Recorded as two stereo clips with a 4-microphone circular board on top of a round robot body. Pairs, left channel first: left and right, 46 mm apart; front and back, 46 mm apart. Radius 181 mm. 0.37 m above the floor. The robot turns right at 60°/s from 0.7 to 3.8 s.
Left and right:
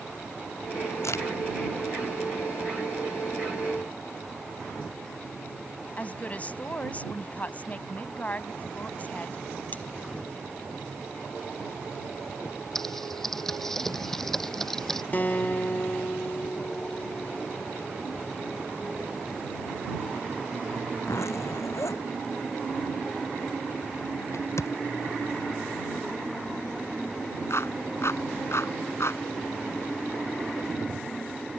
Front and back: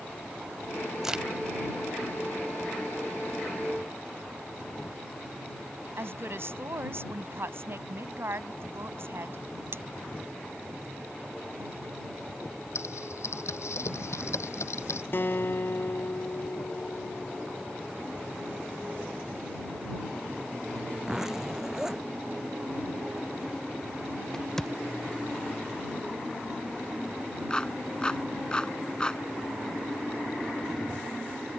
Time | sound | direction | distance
1.0 | a crack | 100° left | ?
6.0 | a woman speaking | 150° left | ?
9.7 | cutlery clinking | 145° left | ?
12.8 | typing on a keyboard | 10° left | ?
15.1 | a guitar | 40° left | ?
21.0 | a zipper | 100° left | ?
24.3 | a crack | 80° left | ?
27.5 | a clap | 70° left | ?